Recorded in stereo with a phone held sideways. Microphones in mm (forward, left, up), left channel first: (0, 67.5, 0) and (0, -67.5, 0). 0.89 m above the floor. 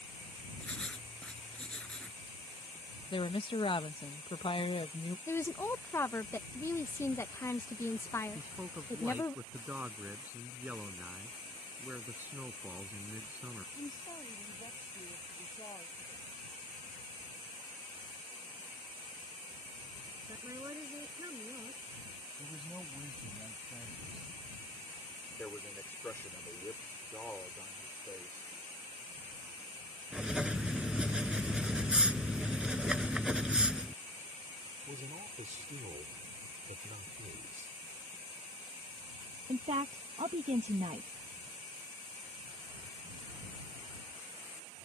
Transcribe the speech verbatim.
They were Mister Robinson, proprietor of New... There was an old proverb that really seems at times to be inspired. He spoke of it life never... with the dog ribs and Yellowknife, where the snow falls in midsummer. I'm sorry we vexed you if we saw it today. But my orders didn't come, look. There was no winking like that. There was an expression of a whipped dog on his face. Was an awful still, but not his. In fact, I'll begin tonight.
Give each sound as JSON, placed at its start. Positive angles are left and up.
{"t": 0.6, "sound": "writing", "side_deg": 10}
{"t": 3.1, "sound": "a woman speaking", "side_deg": 40}
{"t": 5.3, "sound": "a woman speaking", "side_deg": 20}
{"t": 8.3, "sound": "a man speaking", "side_deg": -15}
{"t": 13.8, "sound": "a woman speaking", "side_deg": 30}
{"t": 20.3, "sound": "a woman speaking", "side_deg": -25}
{"t": 22.4, "sound": "a man speaking", "side_deg": -5}
{"t": 25.4, "sound": "a man speaking", "side_deg": 15}
{"t": 30.1, "sound": "writing", "side_deg": -10}
{"t": 34.8, "sound": "a man speaking", "side_deg": -65}
{"t": 39.5, "sound": "a woman speaking", "side_deg": -55}